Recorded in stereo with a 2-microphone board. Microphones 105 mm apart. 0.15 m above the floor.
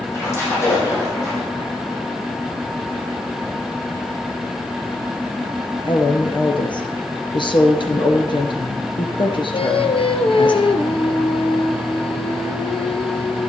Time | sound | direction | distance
0.1 | a splash | 30° left (ahead or behind) | 6.5 m
5.8 | a woman speaking | 55° left (ahead or behind) | 1.9 m
9.5 | singing | 65° left (ahead or behind) | 1.3 m